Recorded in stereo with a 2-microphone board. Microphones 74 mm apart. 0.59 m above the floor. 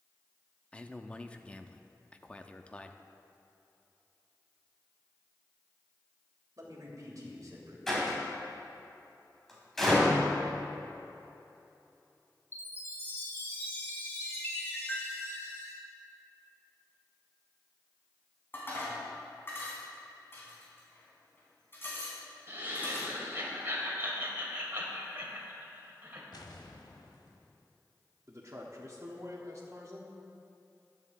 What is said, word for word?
I have no money for gambling, I quietly replied. Let me repeat to you, said Bruce. Did the tribe chase them away, asked Tarzan?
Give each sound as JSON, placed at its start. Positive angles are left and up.
{"t": 0.7, "sound": "a man speaking", "side_deg": 15, "distance_m": 0.6}
{"t": 6.6, "sound": "a man speaking", "side_deg": -50, "distance_m": 3.0}
{"t": 7.9, "sound": "a door slam", "side_deg": 5, "distance_m": 3.0}
{"t": 12.5, "sound": "a chime", "side_deg": 35, "distance_m": 2.5}
{"t": 18.5, "sound": "dishes clattering", "side_deg": 30, "distance_m": 3.5}
{"t": 22.5, "sound": "laughter", "side_deg": -30, "distance_m": 3.0}
{"t": 26.3, "sound": "an explosion", "side_deg": 75, "distance_m": 1.4}
{"t": 28.3, "sound": "a man speaking", "side_deg": -45, "distance_m": 1.3}